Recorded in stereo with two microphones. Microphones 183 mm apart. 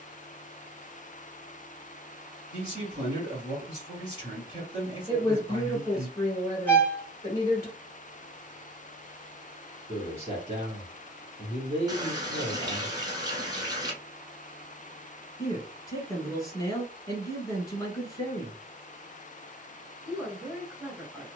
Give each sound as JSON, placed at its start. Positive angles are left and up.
{"t": 2.5, "sound": "a man speaking", "side_deg": 30, "distance_m": 1.8}
{"t": 5.1, "sound": "a woman speaking", "side_deg": 15, "distance_m": 1.4}
{"t": 6.7, "sound": "a violin", "side_deg": 10, "distance_m": 0.7}
{"t": 9.9, "sound": "a man speaking", "side_deg": 30, "distance_m": 1.6}
{"t": 11.9, "sound": "a running tap", "side_deg": -20, "distance_m": 0.9}
{"t": 15.4, "sound": "a man speaking", "side_deg": 20, "distance_m": 1.3}
{"t": 20.1, "sound": "a woman speaking", "side_deg": -10, "distance_m": 1.1}